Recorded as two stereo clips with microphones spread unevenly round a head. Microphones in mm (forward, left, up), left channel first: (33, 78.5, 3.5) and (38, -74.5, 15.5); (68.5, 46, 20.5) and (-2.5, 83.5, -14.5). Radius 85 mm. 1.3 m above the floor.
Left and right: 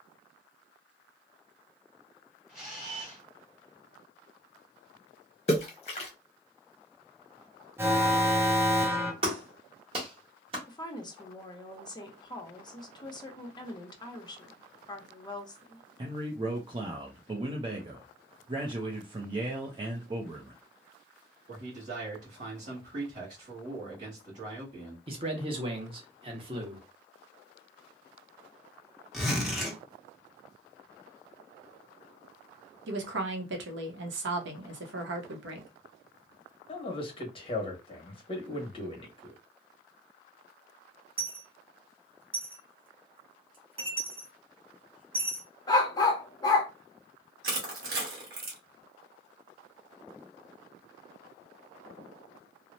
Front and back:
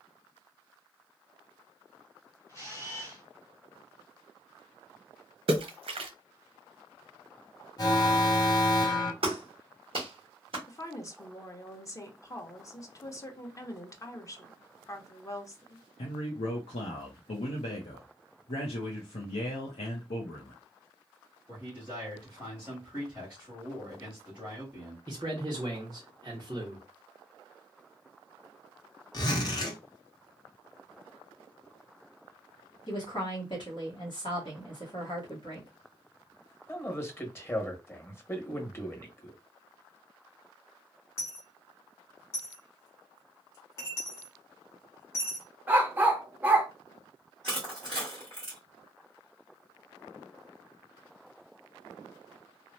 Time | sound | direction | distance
2.5 | a camera shutter | 5° right | 1.8 m
5.5 | a splash | 150° left | 0.6 m
7.8 | an alarm | 15° right | 0.8 m
9.2 | a clap | 145° right | 1.0 m
10.7 | a woman speaking | 30° left | 0.9 m
16.0 | a man speaking | 30° right | 0.6 m
21.5 | a man speaking | 135° right | 1.2 m
25.1 | a man speaking | 150° right | 0.7 m
29.1 | a zipper | straight ahead | 1.1 m
32.9 | a woman speaking | 90° right | 0.8 m
36.7 | a man speaking | 35° left | 1.3 m
41.2 | a dropped coin | 45° right | 1.1 m
45.7 | a dog barking | 55° left | 0.7 m
47.4 | crushing | 125° right | 1.4 m